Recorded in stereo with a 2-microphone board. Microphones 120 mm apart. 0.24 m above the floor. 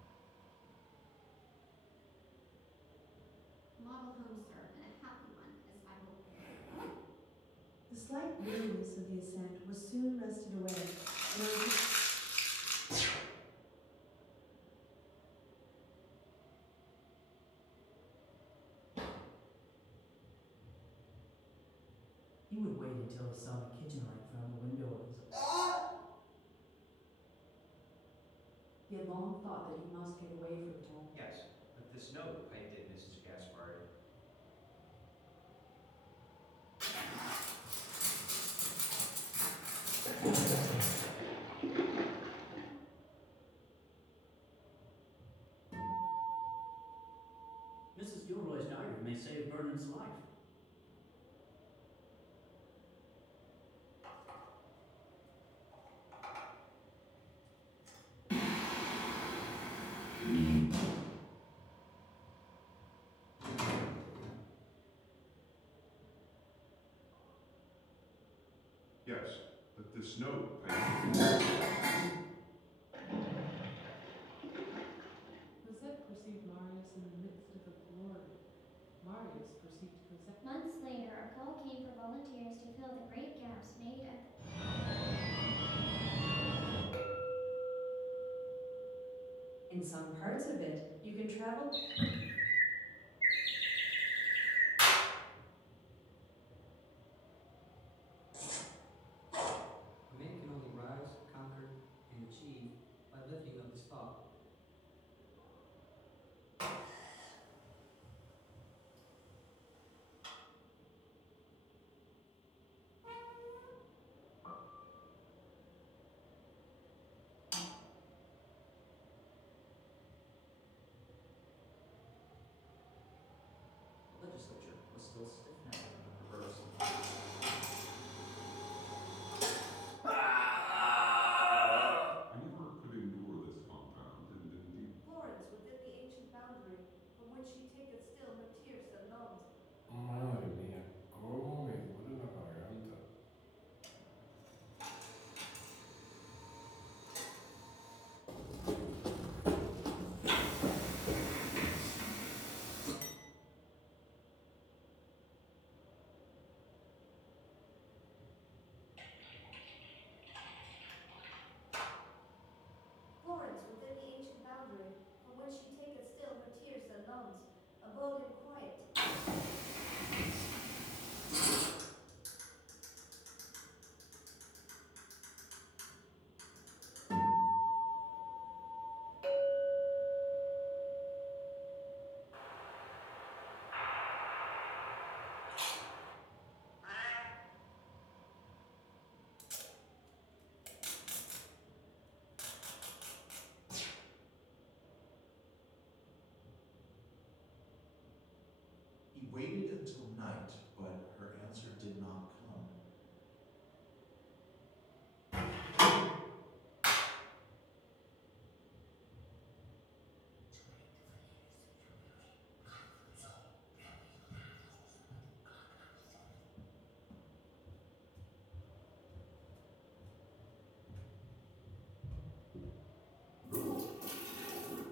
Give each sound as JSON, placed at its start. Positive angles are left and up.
{"t": 3.8, "sound": "a woman speaking", "side_deg": -15, "distance_m": 2.0}
{"t": 6.2, "sound": "a zipper", "side_deg": -15, "distance_m": 0.5}
{"t": 7.9, "sound": "a woman speaking", "side_deg": -25, "distance_m": 1.1}
{"t": 10.7, "sound": "crumpling", "side_deg": 15, "distance_m": 0.6}
{"t": 12.9, "sound": "a gunshot", "side_deg": -25, "distance_m": 1.8}
{"t": 18.9, "sound": "a drawer", "side_deg": -75, "distance_m": 1.5}
{"t": 22.5, "sound": "a man speaking", "side_deg": 10, "distance_m": 1.3}
{"t": 25.3, "sound": "a scream", "side_deg": 30, "distance_m": 1.1}
{"t": 28.9, "sound": "a woman speaking", "side_deg": -10, "distance_m": 1.2}
{"t": 31.1, "sound": "a man speaking", "side_deg": -25, "distance_m": 1.4}
{"t": 36.8, "sound": "a zipper", "side_deg": 0, "distance_m": 1.5}
{"t": 40.0, "sound": "a splash", "side_deg": -35, "distance_m": 0.6}
{"t": 45.7, "sound": "a guitar", "side_deg": -15, "distance_m": 1.8}
{"t": 48.0, "sound": "a man speaking", "side_deg": -5, "distance_m": 1.5}
{"t": 54.0, "sound": "a running tap", "side_deg": -25, "distance_m": 1.8}
{"t": 58.3, "sound": "singing", "side_deg": 15, "distance_m": 0.6}
{"t": 60.7, "sound": "an explosion", "side_deg": -10, "distance_m": 1.0}
{"t": 63.4, "sound": "a rattle", "side_deg": 0, "distance_m": 1.3}
{"t": 69.0, "sound": "a man speaking", "side_deg": -15, "distance_m": 1.4}
{"t": 70.7, "sound": "dishes clattering", "side_deg": -25, "distance_m": 0.7}
{"t": 72.9, "sound": "a splash", "side_deg": -30, "distance_m": 0.7}
{"t": 75.6, "sound": "a woman speaking", "side_deg": 10, "distance_m": 1.0}
{"t": 80.4, "sound": "a woman speaking", "side_deg": 5, "distance_m": 1.8}
{"t": 84.4, "sound": "a phone ringing", "side_deg": 10, "distance_m": 0.9}
{"t": 86.9, "sound": "a clink", "side_deg": 25, "distance_m": 0.8}
{"t": 89.7, "sound": "a woman speaking", "side_deg": -20, "distance_m": 1.6}
{"t": 91.7, "sound": "a bird", "side_deg": 30, "distance_m": 0.9}
{"t": 94.8, "sound": "a clap", "side_deg": -45, "distance_m": 2.0}
{"t": 98.3, "sound": "a zipper", "side_deg": 45, "distance_m": 0.6}
{"t": 100.1, "sound": "a man speaking", "side_deg": -10, "distance_m": 1.7}
{"t": 106.6, "sound": "a crack", "side_deg": -45, "distance_m": 2.0}
{"t": 113.0, "sound": "a cat meowing", "side_deg": -60, "distance_m": 0.6}
{"t": 114.4, "sound": "a piano", "side_deg": 45, "distance_m": 0.9}
{"t": 117.5, "sound": "a snare drum", "side_deg": 15, "distance_m": 1.1}
{"t": 124.1, "sound": "a man speaking", "side_deg": -15, "distance_m": 1.2}
{"t": 125.7, "sound": "a dropped coin", "side_deg": -85, "distance_m": 1.0}
{"t": 130.0, "sound": "a scream", "side_deg": -35, "distance_m": 1.8}
{"t": 132.3, "sound": "a man speaking", "side_deg": -20, "distance_m": 1.4}
{"t": 135.0, "sound": "a woman speaking", "side_deg": -15, "distance_m": 1.8}
{"t": 139.9, "sound": "a cough", "side_deg": 15, "distance_m": 1.1}
{"t": 143.8, "sound": "a dropped coin", "side_deg": -70, "distance_m": 0.7}
{"t": 148.3, "sound": "running footsteps", "side_deg": 45, "distance_m": 0.7}
{"t": 150.3, "sound": "writing", "side_deg": -25, "distance_m": 1.8}
{"t": 153.0, "sound": "a clink", "side_deg": 20, "distance_m": 0.6}
{"t": 159.0, "sound": "typing on a keyboard", "side_deg": -70, "distance_m": 1.6}
{"t": 163.2, "sound": "a woman speaking", "side_deg": 35, "distance_m": 1.2}
{"t": 168.9, "sound": "writing", "side_deg": -45, "distance_m": 1.3}
{"t": 171.8, "sound": "cutlery clinking", "side_deg": -60, "distance_m": 1.9}
{"t": 177.1, "sound": "a guitar", "side_deg": -40, "distance_m": 1.8}
{"t": 179.2, "sound": "a clink", "side_deg": -45, "distance_m": 1.6}
{"t": 182.3, "sound": "an explosion", "side_deg": 20, "distance_m": 0.6}
{"t": 185.5, "sound": "chewing", "side_deg": -50, "distance_m": 0.7}
{"t": 186.8, "sound": "a cat meowing", "side_deg": 5, "distance_m": 0.5}
{"t": 189.4, "sound": "tape being pulled", "side_deg": -5, "distance_m": 0.7}
{"t": 193.7, "sound": "a gunshot", "side_deg": -30, "distance_m": 1.4}
{"t": 199.1, "sound": "a man speaking", "side_deg": -30, "distance_m": 1.7}
{"t": 205.3, "sound": "a door slam", "side_deg": -25, "distance_m": 1.1}
{"t": 206.8, "sound": "a clap", "side_deg": -15, "distance_m": 0.9}
{"t": 210.5, "sound": "whispering", "side_deg": -20, "distance_m": 1.7}
{"t": 216.6, "sound": "a cupboard door", "side_deg": 10, "distance_m": 0.7}
{"t": 223.4, "sound": "a toilet flushing", "side_deg": -30, "distance_m": 0.8}